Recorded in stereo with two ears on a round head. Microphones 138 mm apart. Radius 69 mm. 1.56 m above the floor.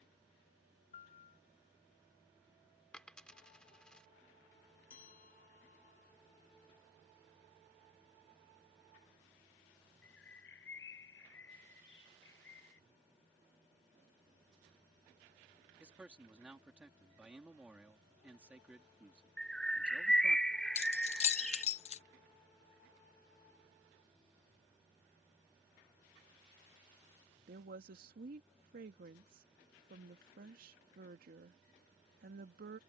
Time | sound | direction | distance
0.9 | a piano | 50° left (ahead or behind) | ?
2.9 | a dropped coin | 5° left (ahead or behind) | ?
4.9 | a bell | 60° left (ahead or behind) | ?
10.0 | a bird | 85° left | ?
15.8 | a man speaking | 10° right (ahead or behind) | ?
19.4 | a bird | 5° left (ahead or behind) | ?
20.8 | keys jangling | 40° left (ahead or behind) | ?
27.5 | a woman speaking | 60° right (ahead or behind) | ?